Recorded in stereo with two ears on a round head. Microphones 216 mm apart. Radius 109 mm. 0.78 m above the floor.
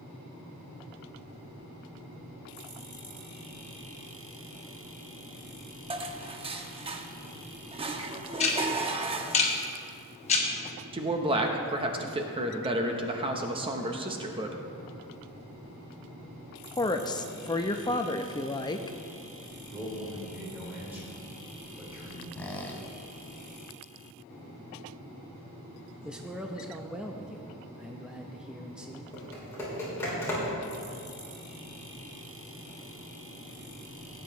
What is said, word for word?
She wore black, perhaps to fit her the better into the house of a somber sisterhood. Horace, for your father, if you like. This world has gone well with you. I'm glad to hear and see.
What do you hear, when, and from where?
5.9 s dishes clattering: 25° right (ahead or behind), 0.7 m
8.4 s ticking: 25° left (ahead or behind), 1.2 m
10.9 s a man speaking: 20° right (ahead or behind), 0.8 m
16.8 s a woman speaking: 15° left (ahead or behind), 0.5 m
19.7 s a man speaking: 10° right (ahead or behind), 3 m
22.4 s a squeak: 5° left (ahead or behind), 1.0 m
26.1 s a man speaking: 5° right (ahead or behind), 0.6 m
29.1 s typing on a keyboard: 10° left (ahead or behind), 3.5 m